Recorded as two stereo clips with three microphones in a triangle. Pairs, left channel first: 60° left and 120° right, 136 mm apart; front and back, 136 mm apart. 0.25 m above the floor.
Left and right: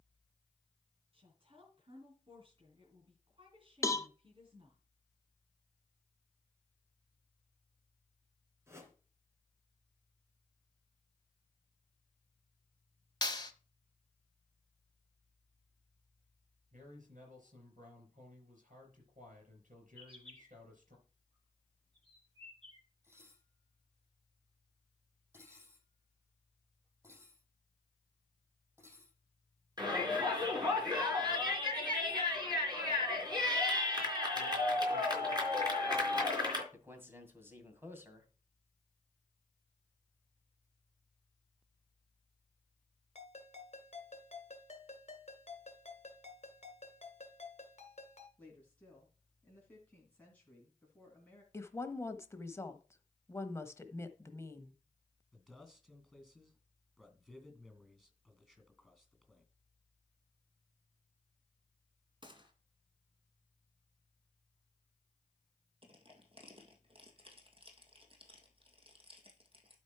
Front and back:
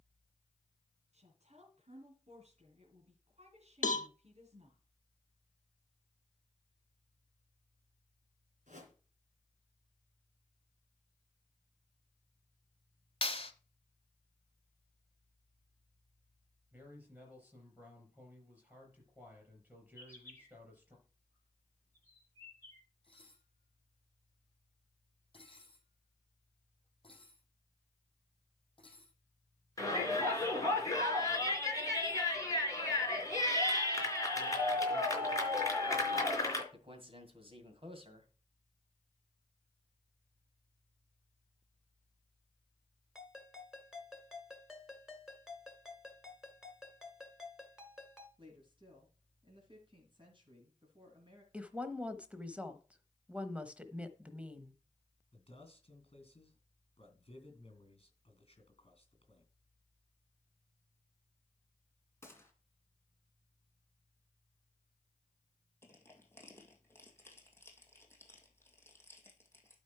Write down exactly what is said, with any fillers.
Shall tell Colonel Forster it will be quite a shame if he does not. Mary's nettlesome brown pony was hard to quiet until Jerry reached out a strong... The coincidence was even closer. Later still, in the fifteenth century, before America... If one wants the result, one must admit the mean. The dust in places brought vivid memories of the trip across the plain.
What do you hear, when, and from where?
1.1 s a woman speaking: 160° right, 2.5 m
3.8 s a cowbell: 5° right, 0.6 m
8.7 s a whoosh: 170° left, 2.5 m
13.2 s a clap: 15° left, 0.9 m
16.7 s a man speaking: 100° right, 4.5 m
20.0 s a bird: 70° right, 6 m
23.0 s dishes clattering: 50° right, 7 m
29.8 s a shout: 65° right, 4 m
36.7 s a man speaking: 175° left, 2 m
43.1 s a ringtone: 95° left, 1.7 m
48.4 s a woman speaking: 140° left, 2.5 m
51.5 s a woman speaking: 110° left, 1.0 m
55.3 s a man speaking: 35° right, 2.5 m
62.2 s a gunshot: 70° right, 2.0 m
65.8 s crushing: 70° right, 2 m